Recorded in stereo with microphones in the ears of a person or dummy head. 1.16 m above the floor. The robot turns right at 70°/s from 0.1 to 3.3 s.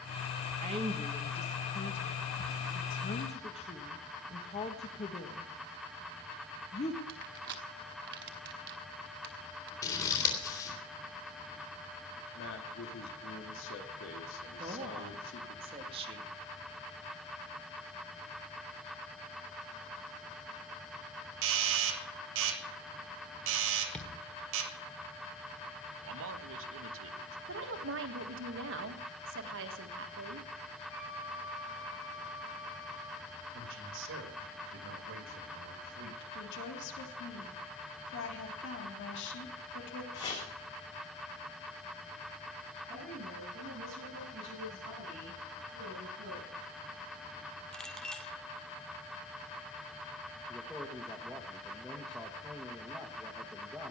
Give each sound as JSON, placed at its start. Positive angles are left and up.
{"t": 0.6, "sound": "a woman speaking", "side_deg": -40, "distance_m": 1.4}
{"t": 7.1, "sound": "crushing", "side_deg": -55, "distance_m": 1.4}
{"t": 9.8, "sound": "scissors", "side_deg": 15, "distance_m": 3.5}
{"t": 12.3, "sound": "a man speaking", "side_deg": 70, "distance_m": 2.5}
{"t": 14.6, "sound": "a woman speaking", "side_deg": -35, "distance_m": 2.0}
{"t": 21.4, "sound": "a doorbell", "side_deg": -70, "distance_m": 1.9}
{"t": 23.9, "sound": "a thud", "side_deg": 10, "distance_m": 1.4}
{"t": 26.0, "sound": "a man speaking", "side_deg": -80, "distance_m": 1.3}
{"t": 27.5, "sound": "a woman speaking", "side_deg": -55, "distance_m": 1.7}
{"t": 30.9, "sound": "a flute", "side_deg": 75, "distance_m": 4.5}
{"t": 33.5, "sound": "a man speaking", "side_deg": -55, "distance_m": 1.9}
{"t": 36.4, "sound": "a woman speaking", "side_deg": 60, "distance_m": 3.0}
{"t": 40.1, "sound": "a whoosh", "side_deg": 35, "distance_m": 3.5}
{"t": 42.9, "sound": "a woman speaking", "side_deg": -45, "distance_m": 9.5}
{"t": 47.7, "sound": "a clink", "side_deg": 5, "distance_m": 0.5}
{"t": 50.5, "sound": "a man speaking", "side_deg": 5, "distance_m": 1.5}